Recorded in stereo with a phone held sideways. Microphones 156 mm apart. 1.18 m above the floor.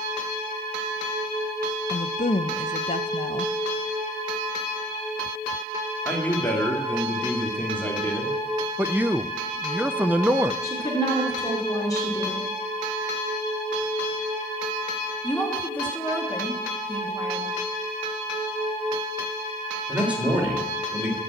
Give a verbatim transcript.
And the boom is a death knell. I knew better than to do the things I did. But you, you're from the north. She could not have told why she did it. You won't keep this door open? He inquired. The next morning, when the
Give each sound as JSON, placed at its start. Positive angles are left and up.
{"t": 1.9, "sound": "a woman speaking", "side_deg": 50, "distance_m": 0.5}
{"t": 6.0, "sound": "a man speaking", "side_deg": 10, "distance_m": 2.5}
{"t": 8.8, "sound": "a man speaking", "side_deg": -10, "distance_m": 0.6}
{"t": 10.6, "sound": "a woman speaking", "side_deg": 25, "distance_m": 2.5}
{"t": 15.2, "sound": "a woman speaking", "side_deg": 10, "distance_m": 2.0}
{"t": 19.9, "sound": "a man speaking", "side_deg": -10, "distance_m": 3.5}